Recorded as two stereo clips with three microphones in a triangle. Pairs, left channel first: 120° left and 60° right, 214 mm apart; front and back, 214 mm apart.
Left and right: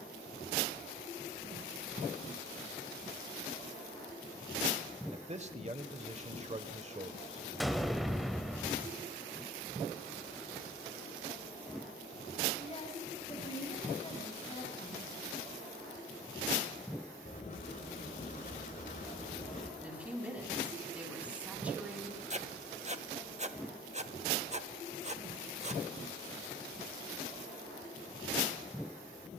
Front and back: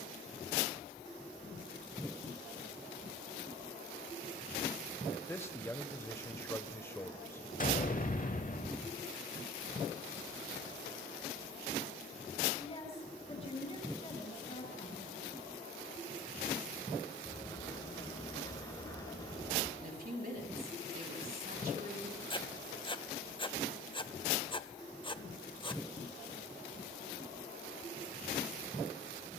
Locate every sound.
5.1 s a man speaking: 70° right, 1.0 m
7.6 s an explosion: 30° left, 0.9 m
12.6 s a woman speaking: 60° left, 6 m
17.2 s writing: 70° left, 5.5 m
19.8 s a woman speaking: 140° right, 2.5 m
22.3 s writing: 45° right, 0.6 m